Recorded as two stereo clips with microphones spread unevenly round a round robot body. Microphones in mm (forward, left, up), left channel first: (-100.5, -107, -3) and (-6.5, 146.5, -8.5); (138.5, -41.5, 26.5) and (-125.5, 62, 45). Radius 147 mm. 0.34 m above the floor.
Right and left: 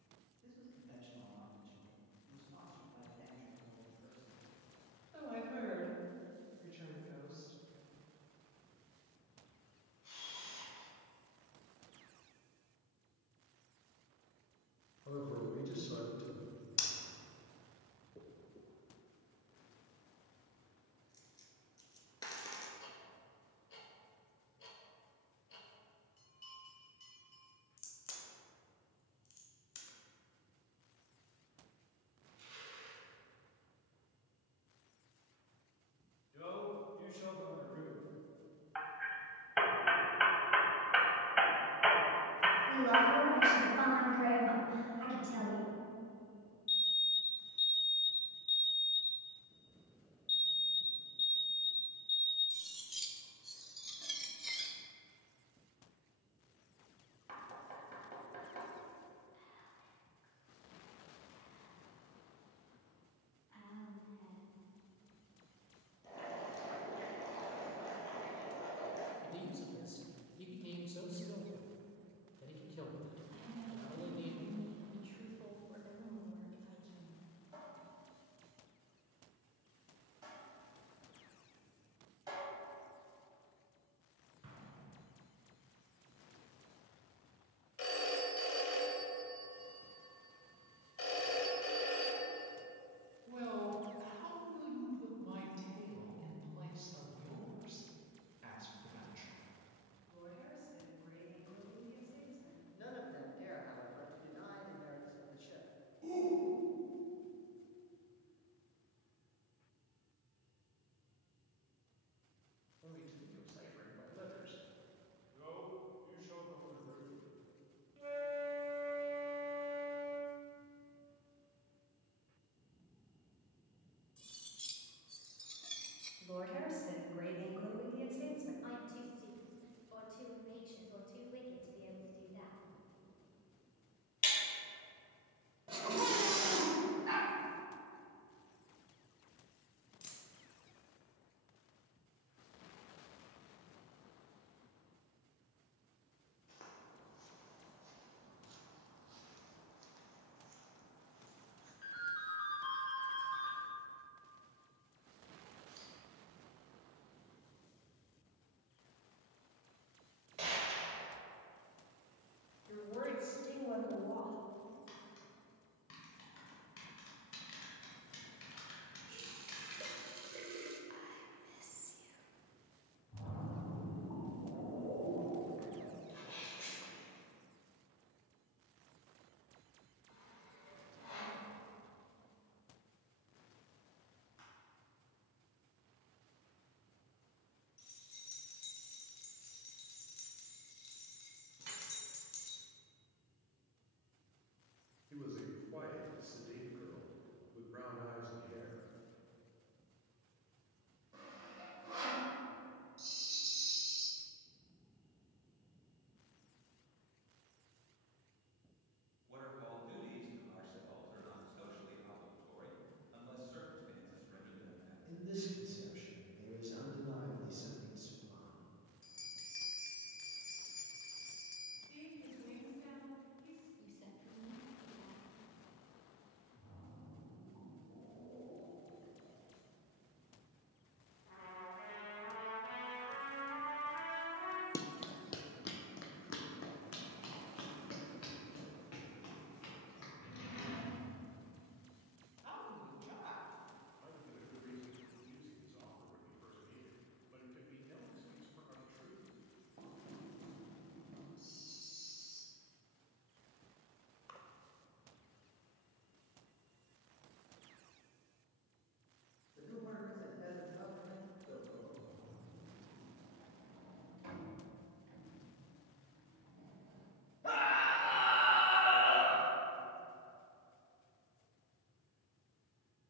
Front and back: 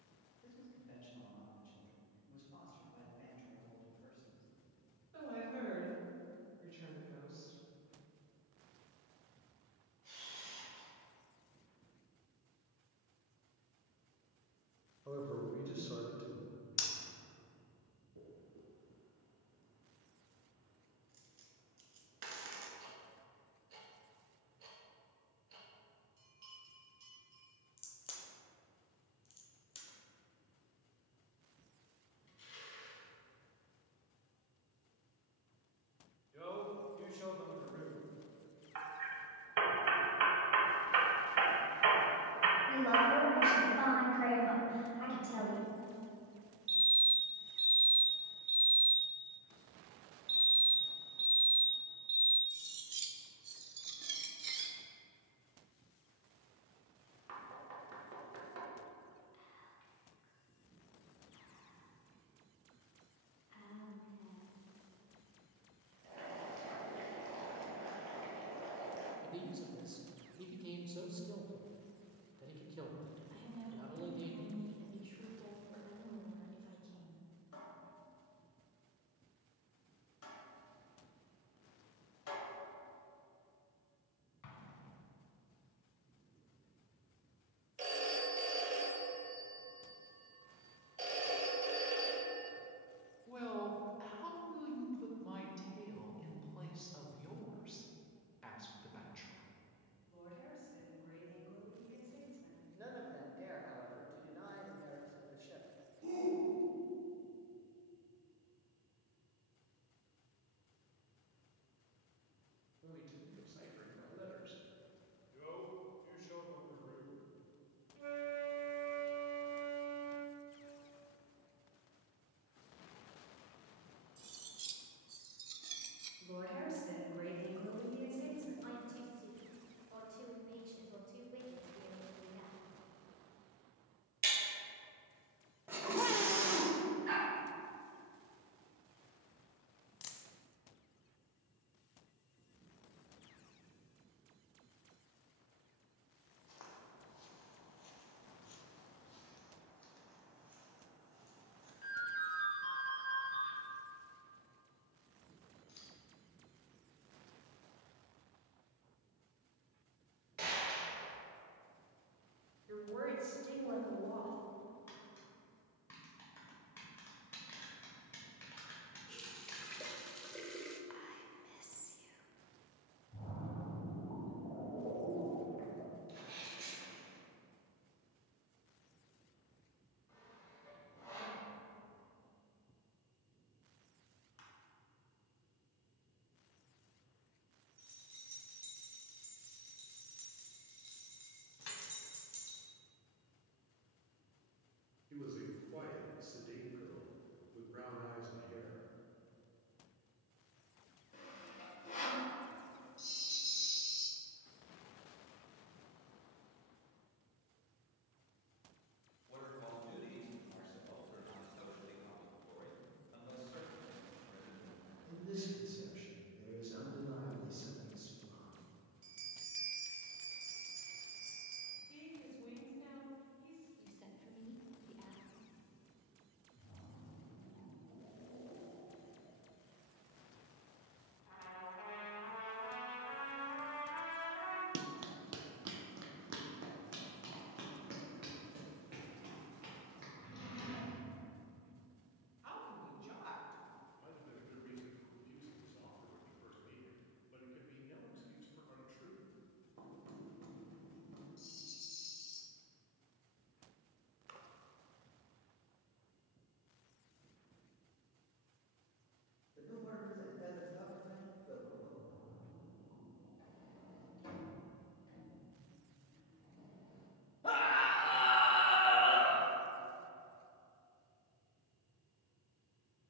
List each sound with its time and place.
0.4 s a man speaking: 30° left, 2 m
5.1 s a woman speaking: 150° left, 2 m
10.0 s a camera shutter: 135° right, 2.0 m
15.1 s a man speaking: 115° right, 1.1 m
16.8 s breathing: 70° right, 0.6 m
18.1 s a dropped coin: 175° left, 1.2 m
22.8 s ticking: 155° right, 1.7 m
26.2 s a bell: 170° right, 1.8 m
27.8 s a crack: 85° right, 0.9 m
32.3 s crushing: 30° left, 1.1 m
36.3 s a man speaking: 110° right, 1.6 m
38.8 s hammering: 160° left, 1.0 m
42.7 s a woman speaking: 75° left, 2.0 m
46.7 s a fire alarm: 150° right, 1.9 m
52.5 s cutlery clinking: 155° left, 0.6 m
57.3 s knocking: 125° left, 1.3 m
59.3 s whispering: 30° right, 1.8 m
66.0 s boiling: 175° left, 1.9 m
69.2 s a man speaking: 145° right, 0.8 m
73.3 s a woman speaking: 100° left, 0.9 m
77.5 s a cupboard door: 5° right, 1.5 m
84.4 s an explosion: 5° right, 0.7 m
87.8 s a phone ringing: 140° right, 0.9 m
93.3 s a woman speaking: 55° left, 1.1 m
100.0 s a woman speaking: 40° left, 2.0 m
102.7 s a man speaking: 120° right, 1.1 m
106.0 s a shout: 130° left, 1.6 m
112.8 s a man speaking: 170° left, 1.0 m
115.3 s a man speaking: 5° left, 1.1 m
118.0 s a flute: 135° left, 0.6 m
124.2 s cutlery clinking: 165° left, 0.6 m
126.2 s a woman speaking: 155° left, 1.6 m
128.6 s a woman speaking: 150° right, 1.0 m
134.2 s breaking glass: 140° right, 1.4 m
135.7 s a scream: 80° left, 0.8 m
137.1 s a dog barking: 145° left, 2 m
140.0 s a dropped coin: 45° right, 0.5 m
146.5 s footsteps: 50° right, 1.1 m; by 151.7 s 85° left, 1.8 m
151.8 s a ringtone: 85° right, 1.9 m
155.7 s scissors: 35° left, 1.3 m
160.4 s a gunshot: 120° left, 1.2 m
162.7 s a woman speaking: 165° right, 1.4 m
164.9 s tapping: 100° right, 1.4 m
169.1 s a running tap: 60° left, 0.6 m
170.9 s whispering: 70° left, 0.9 m
173.1 s a splash: 90° right, 1.3 m
176.1 s a sneeze: 175° left, 0.9 m
180.1 s sawing: 100° right, 1.1 m
184.4 s crushing: 30° right, 1.9 m
187.8 s keys jangling: 120° right, 1.3 m
191.6 s dripping: 10° left, 0.7 m
195.1 s a man speaking: 140° left, 1.2 m
201.1 s sawing: 5° left, 0.8 m
203.0 s a rattle: 30° left, 1.4 m
209.3 s a man speaking: 25° left, 1.5 m
215.1 s a man speaking: 125° left, 2 m
219.0 s a bell: 170° left, 0.9 m
221.9 s a woman speaking: 30° left, 1.7 m
223.8 s a woman speaking: 110° right, 0.8 m
226.6 s a splash: 60° right, 2.0 m
231.3 s a trumpet: 50° right, 1.2 m
234.8 s running footsteps: 170° left, 0.6 m; by 240.1 s 140° right, 3.5 m
240.2 s a drawer: 100° right, 1.4 m
242.4 s a woman speaking: 130° left, 1.5 m
244.0 s a man speaking: 5° right, 1.3 m
249.8 s knocking: 125° left, 1.1 m
251.4 s a rattle: 35° right, 0.8 m
254.3 s a splash: 170° right, 0.5 m
259.6 s a man speaking: 95° right, 2 m
262.0 s a splash: 130° left, 1.3 m
263.4 s a sliding door: 55° left, 1.6 m
267.4 s a scream: 70° right, 1.0 m